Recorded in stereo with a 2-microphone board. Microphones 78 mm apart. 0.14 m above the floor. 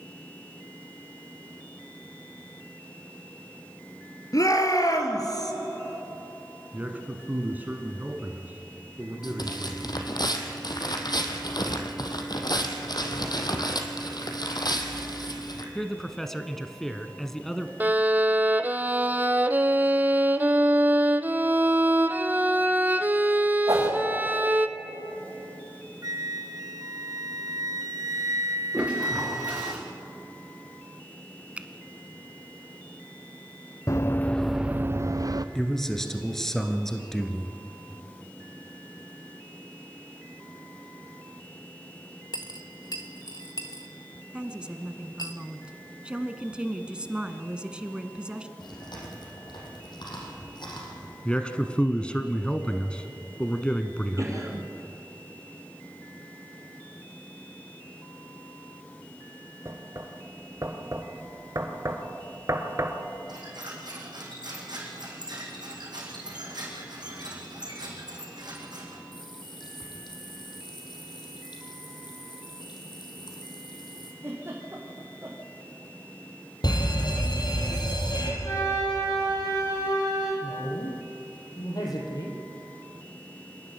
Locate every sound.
4.3 s a shout: 50° left (ahead or behind), 3 m; by 5.5 s 55° left (ahead or behind), 2.5 m
6.7 s a man speaking: 25° right (ahead or behind), 1.8 m
9.2 s tearing paper: 65° left (ahead or behind), 2 m
15.8 s a man speaking: 5° left (ahead or behind), 1.1 m
17.8 s a violin: 25° right (ahead or behind), 0.8 m
23.7 s a whoosh: 55° right (ahead or behind), 8.5 m
26.0 s a flute: 55° right (ahead or behind), 1.0 m
28.7 s a toilet flushing: 15° right (ahead or behind), 6 m
31.6 s a finger snap: 15° right (ahead or behind), 1.1 m
33.9 s running footsteps: 40° left (ahead or behind), 0.9 m; by 35.5 s 55° right (ahead or behind), 1.1 m
35.5 s a man speaking: 5° left (ahead or behind), 1.9 m
42.3 s a dropped coin: 60° left (ahead or behind), 1.1 m
44.3 s a woman speaking: 15° right (ahead or behind), 1.2 m
48.6 s chewing: 75° left (ahead or behind), 6 m
51.2 s a man speaking: 15° left (ahead or behind), 1.1 m
54.2 s a cough: 45° right (ahead or behind), 4.5 m
59.6 s knocking: 45° right (ahead or behind), 1.7 m
63.3 s a squeak: 65° right (ahead or behind), 5.5 m
69.1 s a running tap: 70° left (ahead or behind), 3.5 m
74.2 s a giggle: 30° right (ahead or behind), 4.5 m
76.6 s an alarm: 65° left (ahead or behind), 3 m
78.4 s a flute: 55° left (ahead or behind), 10 m
80.4 s a woman speaking: 65° left (ahead or behind), 4.5 m